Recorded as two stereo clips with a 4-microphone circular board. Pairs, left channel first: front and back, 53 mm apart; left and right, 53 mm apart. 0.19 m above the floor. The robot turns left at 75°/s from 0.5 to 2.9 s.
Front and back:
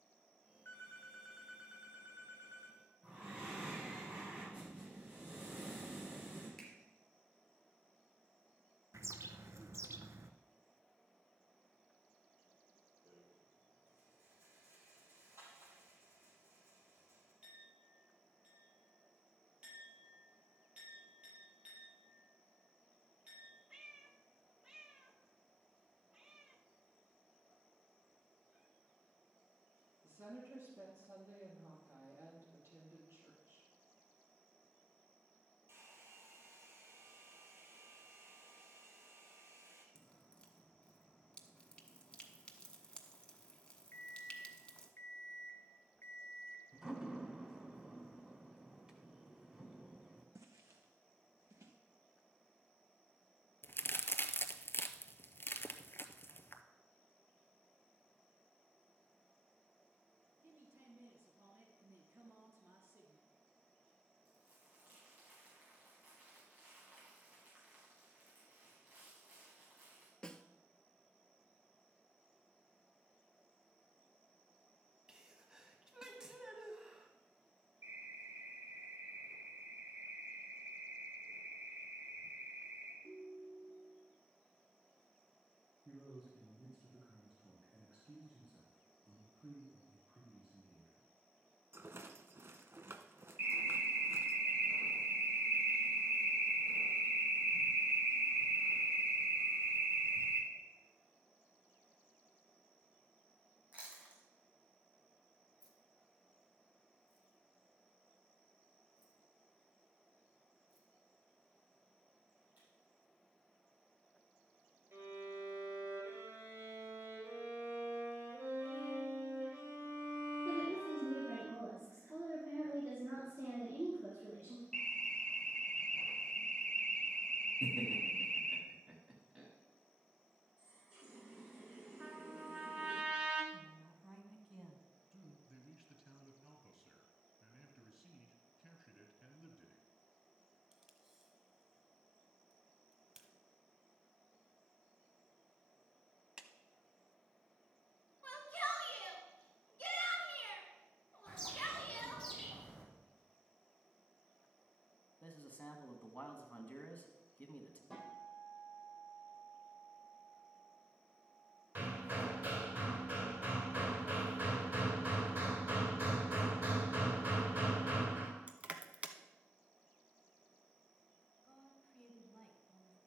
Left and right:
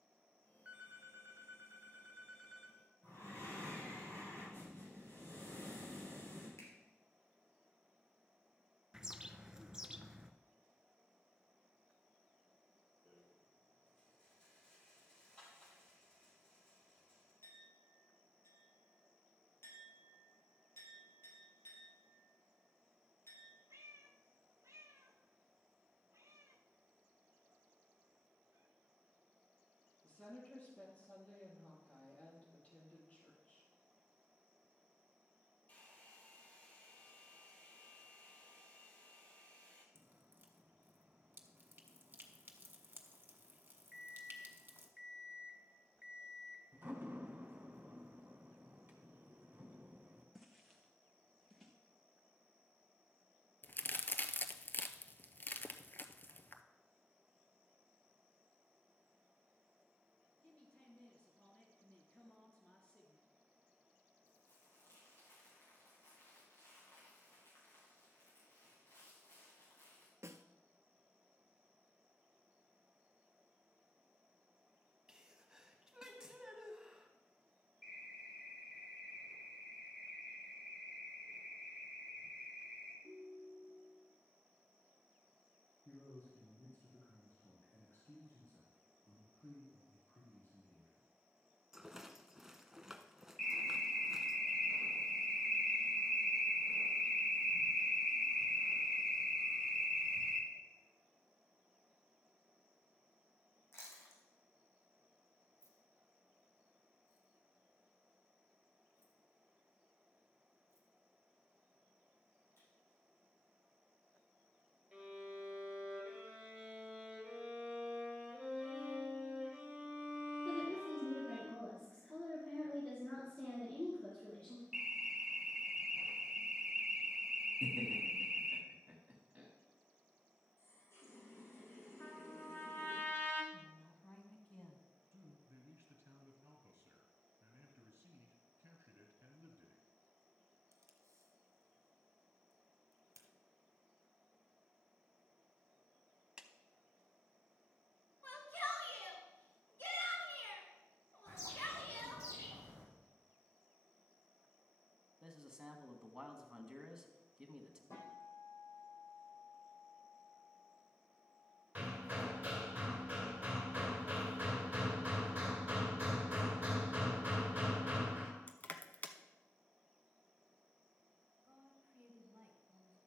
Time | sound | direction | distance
0.7 | a phone ringing | 35° right | 1.5 m
3.0 | breathing | 115° left | 5 m
6.6 | a finger snap | 85° left | 3.5 m
8.9 | a bird | 165° right | 0.7 m
13.1 | a rattle | 160° left | 4.5 m
17.4 | a clink | 115° left | 4.5 m
23.7 | a cat meowing | 105° right | 0.8 m
30.0 | a woman speaking | 155° left | 5 m
35.7 | a hair dryer | 150° left | 1.7 m
40.0 | dripping | 60° right | 1.0 m
43.9 | an alarm clock | 20° right | 1.8 m
46.7 | a door slam | 110° right | 1.5 m
50.4 | footsteps | 175° right | 0.8 m
53.6 | a crack | 40° left | 0.6 m
60.4 | a woman speaking | 155° left | 2.5 m
64.2 | crumpling | 125° left | 5 m
70.2 | a snare drum | 70° right | 0.6 m
75.1 | a sneeze | 140° right | 1.1 m
77.8 | an alarm | 175° left | 5.5 m
83.0 | a ringtone | 105° left | 4.5 m
85.8 | a man speaking | 105° left | 2.5 m
91.7 | a rattle | 170° right | 0.7 m
93.4 | an alarm | 165° left | 3 m
103.7 | chewing | 120° left | 2.5 m
105.6 | keys jangling | 95° left | 2.5 m
112.6 | a camera shutter | 120° left | 5.5 m
114.9 | a violin | 160° right | 3 m
120.5 | a woman speaking | 155° left | 3.5 m
124.7 | an alarm | 30° right | 0.8 m
127.6 | laughter | 145° right | 1.6 m
130.6 | a running tap | 110° left | 5 m
132.0 | a trumpet | 120° left | 2.0 m
133.5 | a woman speaking | 115° left | 1.5 m
135.1 | a man speaking | 105° right | 1.5 m
140.7 | tape being pulled | 100° right | 1.2 m
146.4 | a clap | 135° right | 0.8 m
148.2 | a shout | 55° left | 2.5 m
151.3 | a bird | 85° left | 3.5 m
155.2 | a man speaking | 25° right | 1.2 m
157.9 | a guitar | 90° left | 5 m
161.8 | hammering | 145° right | 1.9 m
168.5 | crushing | 130° left | 0.7 m
171.4 | a woman speaking | 70° right | 1.7 m